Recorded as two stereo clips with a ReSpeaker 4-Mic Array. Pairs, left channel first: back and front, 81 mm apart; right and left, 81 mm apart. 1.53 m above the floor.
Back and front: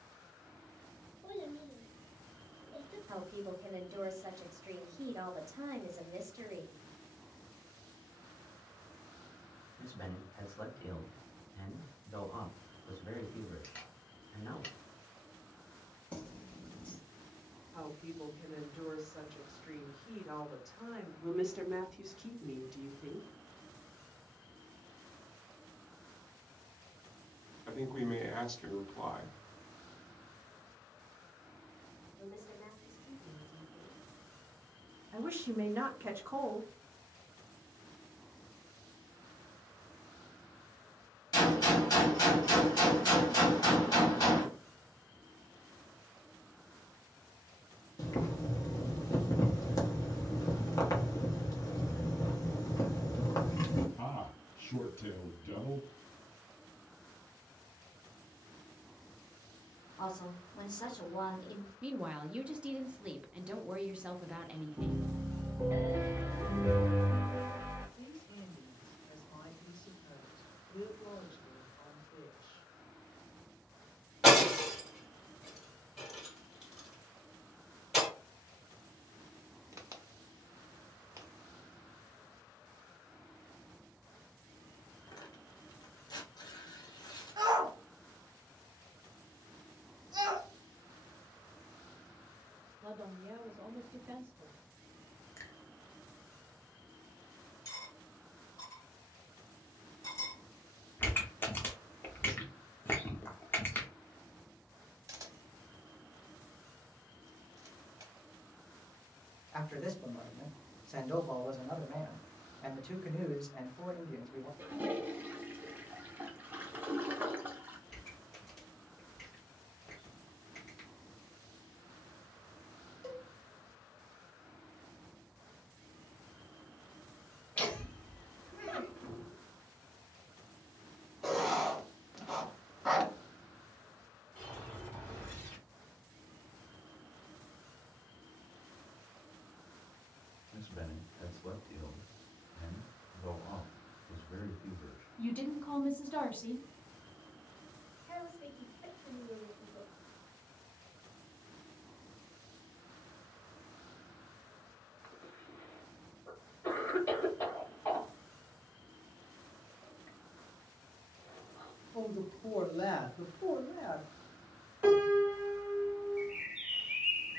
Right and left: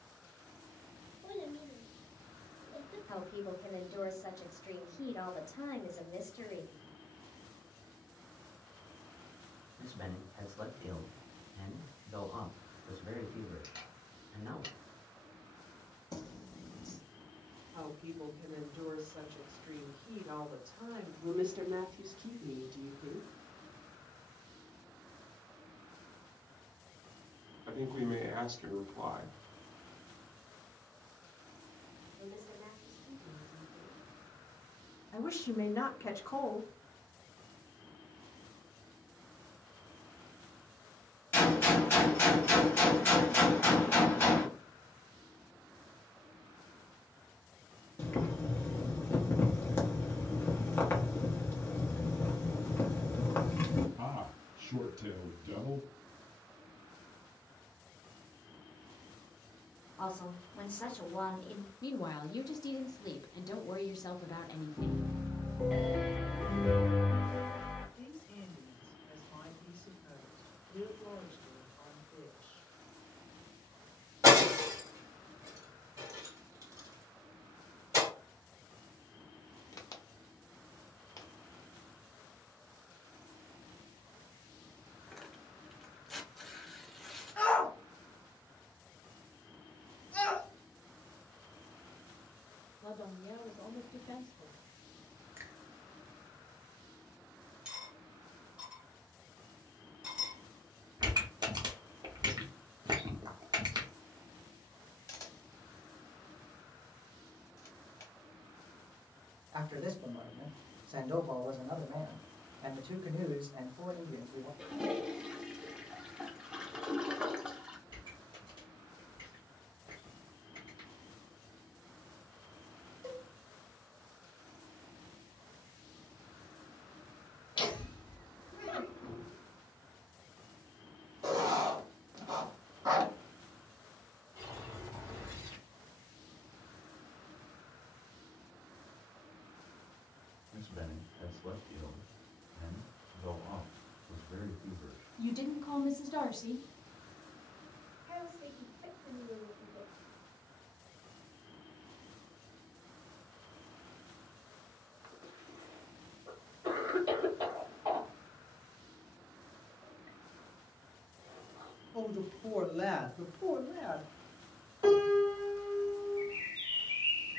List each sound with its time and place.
1.2 s a child speaking: 145° right, 1.1 m; by 3.0 s 55° right, 0.6 m
3.1 s a woman speaking: 45° right, 0.7 m
9.8 s a man speaking: 130° left, 1.3 m
13.6 s a camera shutter: 110° left, 0.8 m
16.1 s keys jangling: 115° right, 0.7 m
17.7 s a woman speaking: 90° left, 1.2 m
21.2 s a woman speaking: 85° left, 0.7 m
27.7 s a man speaking: 100° left, 1.2 m
32.2 s a woman speaking: 125° left, 1.5 m
35.1 s a woman speaking: 50° right, 0.5 m
41.3 s a gunshot: 150° right, 1.2 m
48.0 s boiling: 150° right, 0.8 m
54.0 s a man speaking: 125° left, 1.9 m
60.0 s a woman speaking: 160° right, 0.9 m
61.8 s a woman speaking: 75° right, 0.5 m
64.8 s a piano: straight ahead, 1.1 m
68.0 s a woman speaking: 160° right, 0.9 m
74.2 s breaking glass: 85° left, 2 m
79.7 s a crack: 50° right, 0.6 m
85.1 s tearing paper: straight behind, 0.6 m
87.4 s a shout: 20° right, 0.6 m
92.8 s a woman speaking: 60° right, 0.9 m
95.4 s a finger snap: 140° left, 0.6 m
97.7 s cutlery clinking: 160° left, 1.3 m
101.0 s a pop: 115° left, 0.6 m
105.1 s a camera shutter: 45° right, 0.8 m
109.5 s a man speaking: 95° left, 1.0 m
114.6 s a toilet flushing: 20° left, 0.5 m
117.9 s a pop: 95° left, 1.4 m
123.0 s a cowbell: 135° left, 1.0 m
127.6 s laughter: 110° right, 0.9 m
131.2 s writing: 90° left, 0.8 m
134.3 s a whoosh: 115° left, 1.8 m
140.5 s a man speaking: 125° left, 1.5 m
145.2 s a woman speaking: 115° right, 0.8 m
148.1 s a woman speaking: 120° left, 1.8 m
155.0 s a cough: 120° left, 1.4 m
161.9 s a man speaking: 175° right, 0.7 m
164.8 s a piano: 70° left, 1.5 m
166.2 s a bird: 80° left, 0.6 m